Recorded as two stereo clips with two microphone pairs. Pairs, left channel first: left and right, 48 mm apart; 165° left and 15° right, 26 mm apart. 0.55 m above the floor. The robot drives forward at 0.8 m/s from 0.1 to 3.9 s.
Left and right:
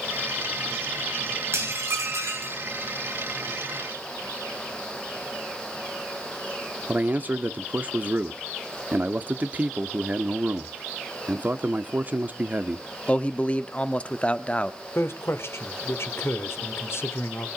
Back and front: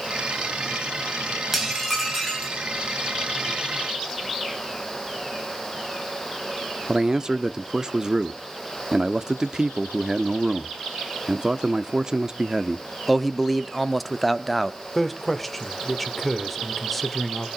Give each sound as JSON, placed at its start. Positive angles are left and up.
{"t": 1.5, "sound": "dishes clattering", "azimuth_deg": -105, "distance_m": 5.0}
{"t": 6.9, "sound": "a man speaking", "azimuth_deg": -65, "distance_m": 0.8}
{"t": 13.1, "sound": "a man speaking", "azimuth_deg": 85, "distance_m": 0.7}
{"t": 14.9, "sound": "a man speaking", "azimuth_deg": 80, "distance_m": 1.6}